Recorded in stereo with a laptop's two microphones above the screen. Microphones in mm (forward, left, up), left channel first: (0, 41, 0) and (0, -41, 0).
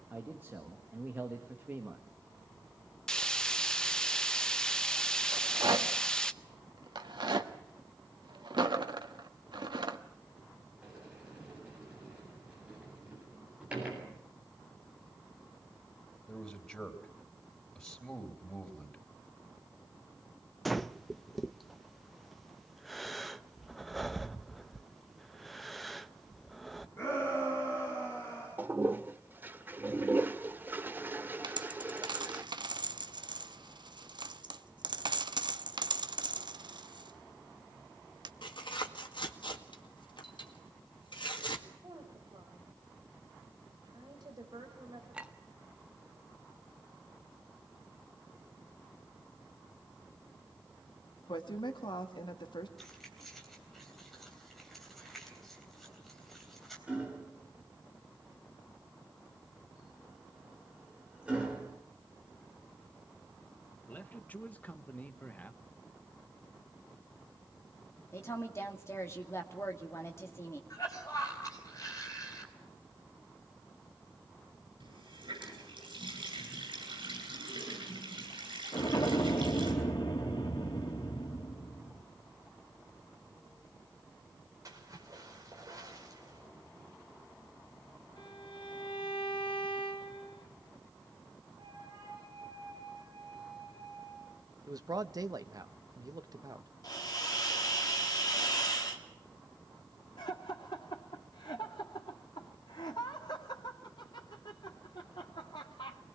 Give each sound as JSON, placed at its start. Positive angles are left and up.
{"t": 0.1, "sound": "a man speaking", "side_deg": -25, "distance_m": 1.6}
{"t": 3.1, "sound": "frying", "side_deg": 10, "distance_m": 0.6}
{"t": 5.3, "sound": "a rattle", "side_deg": -70, "distance_m": 1.7}
{"t": 10.8, "sound": "a sliding door", "side_deg": -15, "distance_m": 8.0}
{"t": 16.3, "sound": "a man speaking", "side_deg": 10, "distance_m": 3.0}
{"t": 20.6, "sound": "breathing", "side_deg": 0, "distance_m": 0.5}
{"t": 27.0, "sound": "a shout", "side_deg": 30, "distance_m": 9.5}
{"t": 28.6, "sound": "a toilet flushing", "side_deg": -25, "distance_m": 1.2}
{"t": 31.4, "sound": "a dropped coin", "side_deg": -65, "distance_m": 0.7}
{"t": 38.4, "sound": "tearing paper", "side_deg": 70, "distance_m": 2.0}
{"t": 41.8, "sound": "a woman speaking", "side_deg": -60, "distance_m": 4.0}
{"t": 45.1, "sound": "a clink", "side_deg": -10, "distance_m": 1.1}
{"t": 51.3, "sound": "a woman speaking", "side_deg": 70, "distance_m": 1.9}
{"t": 52.8, "sound": "keys jangling", "side_deg": 5, "distance_m": 3.5}
{"t": 56.9, "sound": "hammering", "side_deg": -10, "distance_m": 3.5}
{"t": 63.9, "sound": "a man speaking", "side_deg": 20, "distance_m": 1.0}
{"t": 68.1, "sound": "a woman speaking", "side_deg": 35, "distance_m": 2.0}
{"t": 70.7, "sound": "a cough", "side_deg": 45, "distance_m": 5.5}
{"t": 74.8, "sound": "a running tap", "side_deg": -75, "distance_m": 9.5}
{"t": 78.7, "sound": "an explosion", "side_deg": 65, "distance_m": 2.0}
{"t": 84.7, "sound": "a splash", "side_deg": -45, "distance_m": 5.0}
{"t": 88.2, "sound": "a violin", "side_deg": 70, "distance_m": 2.5}
{"t": 91.5, "sound": "a flute", "side_deg": -55, "distance_m": 9.5}
{"t": 94.7, "sound": "a man speaking", "side_deg": -50, "distance_m": 1.3}
{"t": 96.8, "sound": "a hiss", "side_deg": 50, "distance_m": 2.5}
{"t": 100.2, "sound": "laughter", "side_deg": 65, "distance_m": 2.5}